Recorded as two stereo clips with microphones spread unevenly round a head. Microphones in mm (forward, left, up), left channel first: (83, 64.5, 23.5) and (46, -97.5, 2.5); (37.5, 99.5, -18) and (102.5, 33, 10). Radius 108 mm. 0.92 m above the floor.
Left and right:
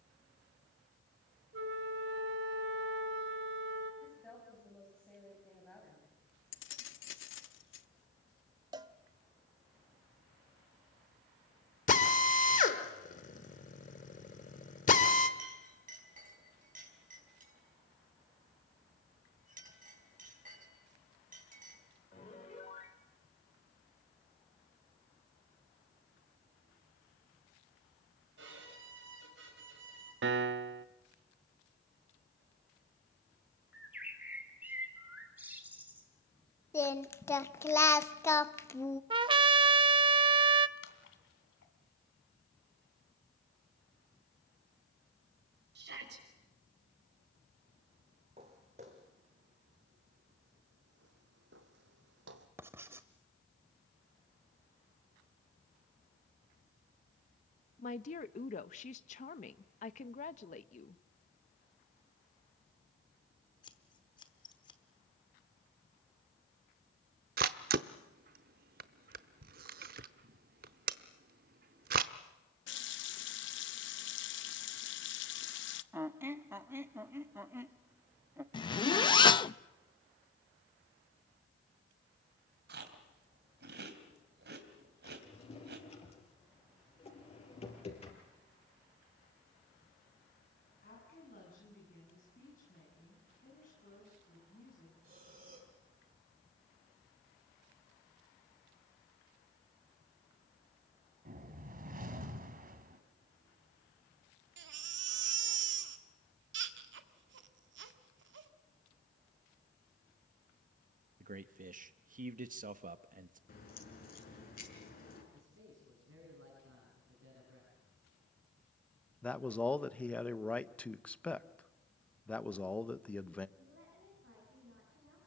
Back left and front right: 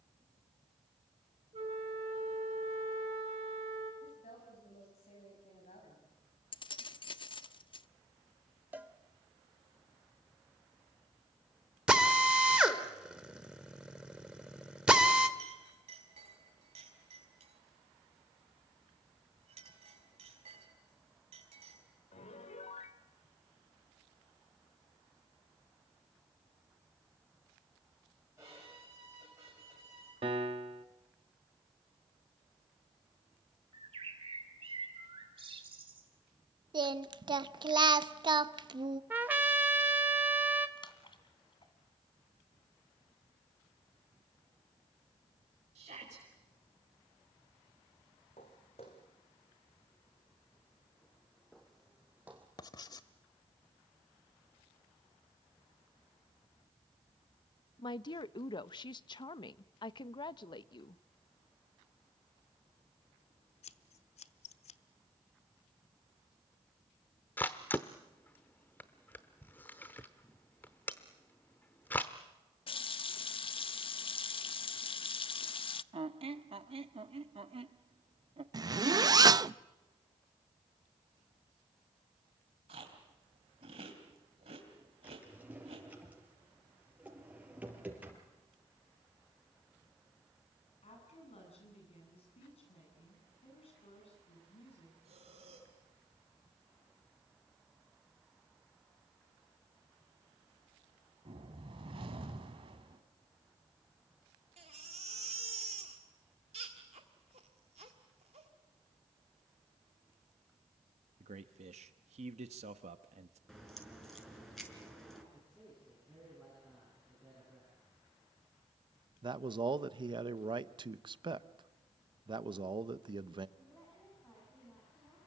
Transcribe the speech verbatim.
Belt is the most salient thing about her. Sinterklaas kapoen. Shit. My dear Udo, she's charming. I congratulate you. After luncheon began the speech making, interspersed with music. The great fish heaved itself up and... His face was very like uh, the bed of refuge. That was all that he had a right to expect. That was all that the advance...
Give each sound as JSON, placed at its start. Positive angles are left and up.
{"t": 1.5, "sound": "a flute", "azimuth_deg": -95, "distance_m": 3.0}
{"t": 4.0, "sound": "a woman speaking", "azimuth_deg": 165, "distance_m": 7.0}
{"t": 6.5, "sound": "keys jangling", "azimuth_deg": 95, "distance_m": 0.9}
{"t": 8.7, "sound": "a cowbell", "azimuth_deg": -135, "distance_m": 0.6}
{"t": 11.9, "sound": "a drill", "azimuth_deg": 35, "distance_m": 2.5}
{"t": 15.4, "sound": "a clink", "azimuth_deg": -65, "distance_m": 5.5}
{"t": 22.1, "sound": "a piano", "azimuth_deg": 135, "distance_m": 1.2}
{"t": 28.4, "sound": "a violin", "azimuth_deg": -125, "distance_m": 5.5}
{"t": 30.2, "sound": "a piano", "azimuth_deg": -90, "distance_m": 0.7}
{"t": 33.7, "sound": "a bird", "azimuth_deg": -25, "distance_m": 5.5}
{"t": 36.7, "sound": "singing", "azimuth_deg": 0, "distance_m": 0.9}
{"t": 39.1, "sound": "a trumpet", "azimuth_deg": -135, "distance_m": 0.5}
{"t": 40.8, "sound": "a splash", "azimuth_deg": 95, "distance_m": 2.5}
{"t": 45.8, "sound": "a shout", "azimuth_deg": -95, "distance_m": 6.0}
{"t": 48.4, "sound": "footsteps", "azimuth_deg": -170, "distance_m": 3.0}
{"t": 52.6, "sound": "writing", "azimuth_deg": 180, "distance_m": 0.7}
{"t": 57.8, "sound": "a woman speaking", "azimuth_deg": 130, "distance_m": 0.5}
{"t": 63.6, "sound": "scissors", "azimuth_deg": 145, "distance_m": 0.9}
{"t": 67.4, "sound": "a camera shutter", "azimuth_deg": -140, "distance_m": 0.7}
{"t": 72.7, "sound": "a running tap", "azimuth_deg": 115, "distance_m": 0.6}
{"t": 75.9, "sound": "a squeak", "azimuth_deg": -25, "distance_m": 1.0}
{"t": 78.5, "sound": "a zipper", "azimuth_deg": 10, "distance_m": 0.6}
{"t": 82.7, "sound": "chewing", "azimuth_deg": -85, "distance_m": 2.5}
{"t": 85.0, "sound": "a drawer", "azimuth_deg": 25, "distance_m": 4.5}
{"t": 90.8, "sound": "a woman speaking", "azimuth_deg": 135, "distance_m": 8.5}
{"t": 95.0, "sound": "breathing", "azimuth_deg": -65, "distance_m": 7.5}
{"t": 101.2, "sound": "a whoosh", "azimuth_deg": -65, "distance_m": 2.0}
{"t": 104.6, "sound": "a baby crying", "azimuth_deg": -105, "distance_m": 1.5}
{"t": 111.2, "sound": "a man speaking", "azimuth_deg": -65, "distance_m": 0.9}
{"t": 113.5, "sound": "a crack", "azimuth_deg": 45, "distance_m": 6.5}
{"t": 115.3, "sound": "a man speaking", "azimuth_deg": -135, "distance_m": 7.5}
{"t": 119.2, "sound": "a man speaking", "azimuth_deg": -10, "distance_m": 0.9}
{"t": 123.6, "sound": "a woman speaking", "azimuth_deg": -145, "distance_m": 8.5}